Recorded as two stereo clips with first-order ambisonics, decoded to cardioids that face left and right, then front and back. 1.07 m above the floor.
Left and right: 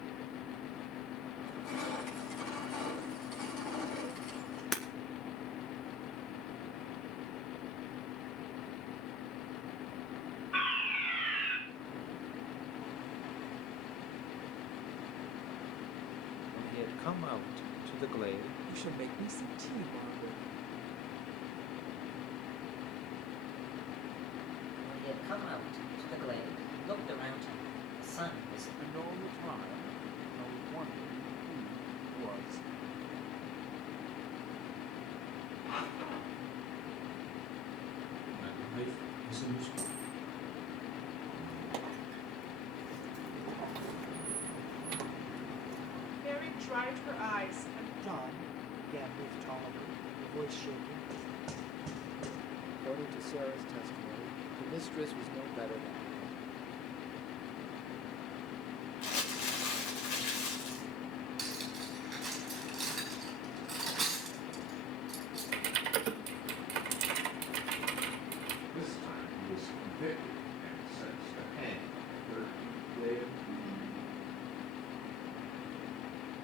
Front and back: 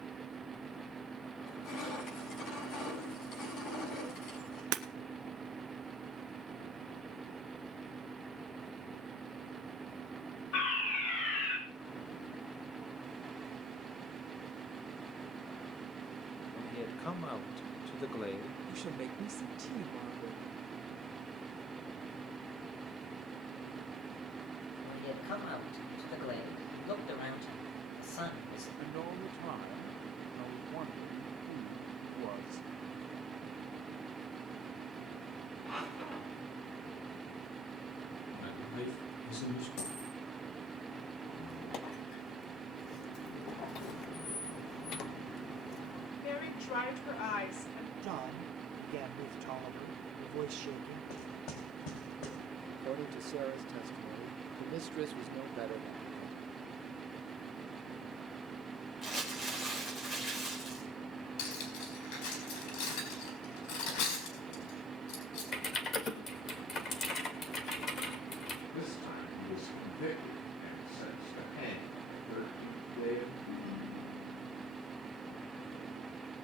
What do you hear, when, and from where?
1.4 s crushing: 45° left, 8.5 m
4.7 s breaking glass: 165° left, 1.7 m
10.5 s a fire alarm: 25° left, 7.5 m
16.5 s a man speaking: 75° left, 0.8 m
18.7 s a woman speaking: 120° right, 1.3 m
24.8 s a man speaking: 25° left, 5.5 m
28.8 s a man speaking: 160° right, 1.4 m
35.6 s a squeak: 90° left, 1.2 m
38.3 s a man speaking: 15° left, 8 m
39.8 s a dropped coin: straight ahead, 6.5 m
41.3 s a squeak: 50° right, 1.1 m
46.2 s a woman speaking: 15° left, 3.5 m
48.0 s a man speaking: 170° right, 1.4 m
51.1 s knocking: 25° right, 3.5 m
52.7 s a man speaking: 165° left, 0.6 m
59.0 s crumpling: 80° left, 4.5 m
61.4 s cutlery clinking: 15° right, 5.5 m
65.5 s typing on a keyboard: 60° right, 2 m
68.7 s a man speaking: 20° left, 9.5 m
73.5 s a ringtone: 5° right, 1.2 m